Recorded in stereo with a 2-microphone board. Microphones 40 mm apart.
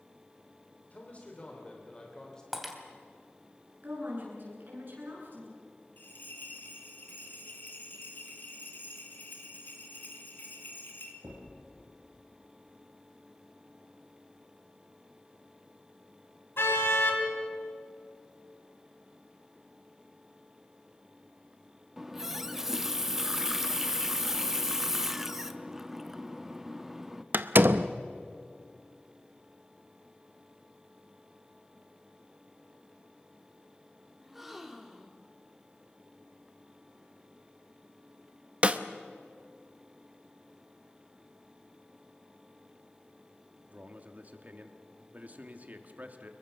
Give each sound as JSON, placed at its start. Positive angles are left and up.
{"t": 0.9, "sound": "a man speaking", "side_deg": 40, "distance_m": 3.0}
{"t": 2.5, "sound": "breaking glass", "side_deg": 0, "distance_m": 3.0}
{"t": 3.8, "sound": "a woman speaking", "side_deg": -55, "distance_m": 10.0}
{"t": 6.0, "sound": "a bell", "side_deg": 55, "distance_m": 2.5}
{"t": 11.2, "sound": "a thud", "side_deg": -35, "distance_m": 5.5}
{"t": 16.6, "sound": "a car horn", "side_deg": 80, "distance_m": 3.5}
{"t": 22.0, "sound": "a running tap", "side_deg": -10, "distance_m": 0.8}
{"t": 27.3, "sound": "a door slam", "side_deg": -60, "distance_m": 0.7}
{"t": 34.2, "sound": "a gasp", "side_deg": -5, "distance_m": 1.8}
{"t": 38.6, "sound": "a snare drum", "side_deg": -35, "distance_m": 0.9}
{"t": 43.7, "sound": "a man speaking", "side_deg": -45, "distance_m": 1.9}